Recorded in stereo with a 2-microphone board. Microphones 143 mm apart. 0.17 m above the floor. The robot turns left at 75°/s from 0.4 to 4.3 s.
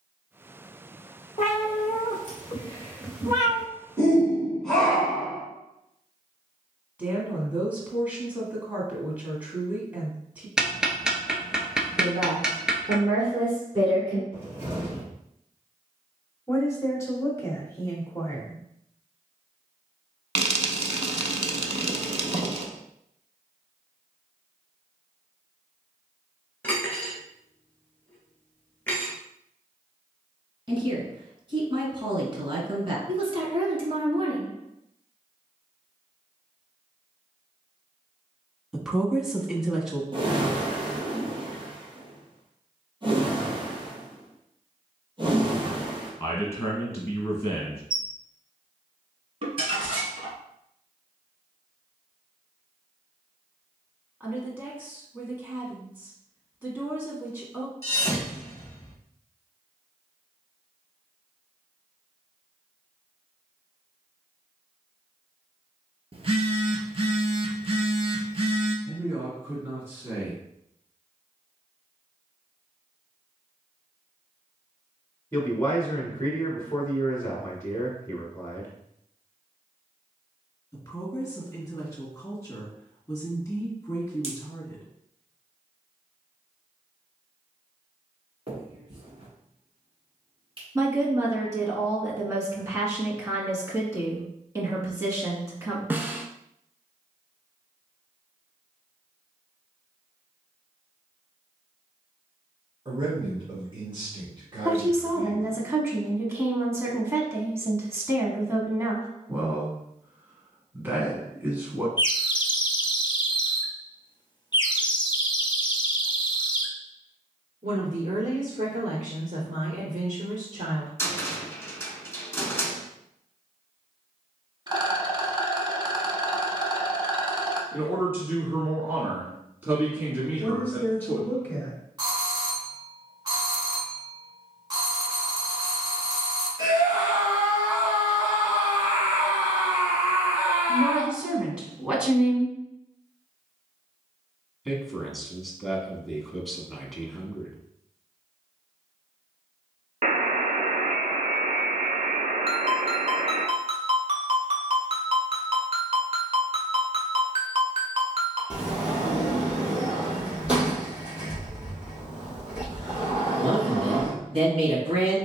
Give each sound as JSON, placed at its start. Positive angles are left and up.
{"t": 1.4, "sound": "a cat meowing", "azimuth_deg": 125, "distance_m": 1.6}
{"t": 4.0, "sound": "a shout", "side_deg": 20, "distance_m": 1.8}
{"t": 7.0, "sound": "a woman speaking", "side_deg": -10, "distance_m": 1.4}
{"t": 10.6, "sound": "ticking", "side_deg": -5, "distance_m": 0.8}
{"t": 12.0, "sound": "a woman speaking", "side_deg": -40, "distance_m": 1.5}
{"t": 14.3, "sound": "a cupboard door", "side_deg": -15, "distance_m": 2.0}
{"t": 16.5, "sound": "a woman speaking", "side_deg": 20, "distance_m": 1.0}
{"t": 20.4, "sound": "frying", "side_deg": -45, "distance_m": 0.5}
{"t": 26.6, "sound": "cutlery clinking", "side_deg": 15, "distance_m": 1.7}
{"t": 30.7, "sound": "a woman speaking", "side_deg": -40, "distance_m": 1.3}
{"t": 33.1, "sound": "a woman speaking", "side_deg": -40, "distance_m": 1.6}
{"t": 38.7, "sound": "a woman speaking", "side_deg": -5, "distance_m": 1.0}
{"t": 40.1, "sound": "a whoosh", "side_deg": -35, "distance_m": 1.2}
{"t": 46.2, "sound": "a man speaking", "side_deg": 20, "distance_m": 1.6}
{"t": 47.9, "sound": "a squeak", "side_deg": -35, "distance_m": 0.8}
{"t": 49.4, "sound": "crumpling", "side_deg": -45, "distance_m": 1.6}
{"t": 54.2, "sound": "a woman speaking", "side_deg": -15, "distance_m": 1.6}
{"t": 57.8, "sound": "a thud", "side_deg": 20, "distance_m": 1.6}
{"t": 66.1, "sound": "a phone buzzing", "side_deg": -45, "distance_m": 0.8}
{"t": 68.8, "sound": "a man speaking", "side_deg": -15, "distance_m": 1.6}
{"t": 75.3, "sound": "a man speaking", "side_deg": 20, "distance_m": 1.0}
{"t": 80.7, "sound": "a woman speaking", "side_deg": 20, "distance_m": 1.8}
{"t": 84.2, "sound": "a pop", "side_deg": -50, "distance_m": 1.5}
{"t": 88.5, "sound": "a finger snap", "side_deg": -40, "distance_m": 1.7}
{"t": 90.8, "sound": "a woman speaking", "side_deg": -25, "distance_m": 1.6}
{"t": 95.9, "sound": "a snare drum", "side_deg": -15, "distance_m": 0.6}
{"t": 102.8, "sound": "a man speaking", "side_deg": -35, "distance_m": 1.6}
{"t": 104.7, "sound": "a woman speaking", "side_deg": -20, "distance_m": 1.0}
{"t": 109.3, "sound": "a man speaking", "side_deg": -15, "distance_m": 1.1}
{"t": 112.0, "sound": "a bird", "side_deg": 35, "distance_m": 0.5}
{"t": 117.6, "sound": "a woman speaking", "side_deg": -60, "distance_m": 2.0}
{"t": 121.0, "sound": "a cupboard door", "side_deg": 15, "distance_m": 0.7}
{"t": 124.7, "sound": "a rattle", "side_deg": -35, "distance_m": 0.7}
{"t": 127.7, "sound": "a man speaking", "side_deg": -15, "distance_m": 1.3}
{"t": 130.4, "sound": "a woman speaking", "side_deg": 15, "distance_m": 1.3}
{"t": 132.0, "sound": "a doorbell", "side_deg": -35, "distance_m": 1.8}
{"t": 136.6, "sound": "a scream", "side_deg": -30, "distance_m": 1.3}
{"t": 140.7, "sound": "a woman speaking", "side_deg": -5, "distance_m": 1.0}
{"t": 144.7, "sound": "a man speaking", "side_deg": 0, "distance_m": 1.1}
{"t": 150.0, "sound": "a buzzer", "side_deg": -60, "distance_m": 0.5}
{"t": 152.5, "sound": "a ringtone", "side_deg": -45, "distance_m": 1.1}
{"t": 158.5, "sound": "a sliding door", "side_deg": -10, "distance_m": 2.0}
{"t": 163.4, "sound": "a man speaking", "side_deg": -40, "distance_m": 2.0}